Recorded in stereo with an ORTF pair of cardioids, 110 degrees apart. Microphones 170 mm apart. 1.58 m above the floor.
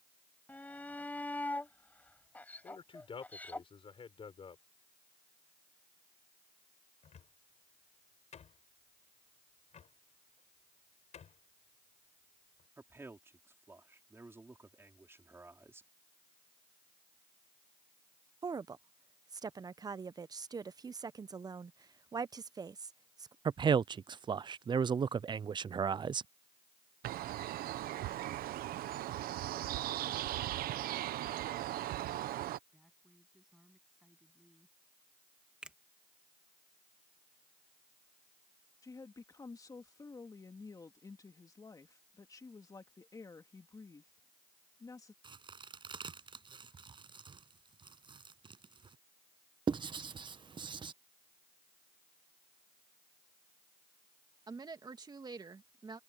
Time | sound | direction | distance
0.5 | a shout | 10° left | ?
2.6 | a man speaking | 35° left | ?
7.0 | a cupboard door | 45° left | ?
12.8 | a man speaking | 15° right | ?
18.4 | a woman speaking | 25° right | ?
23.4 | a man speaking | 30° right | ?
27.0 | a bird | 70° right | ?
32.7 | a woman speaking | straight ahead | ?
35.6 | a finger snap | 5° right | ?
38.8 | a woman speaking | 20° left | ?
45.2 | a crack | 30° right | ?
49.7 | writing | 30° right | ?
54.5 | a woman speaking | 25° right | ?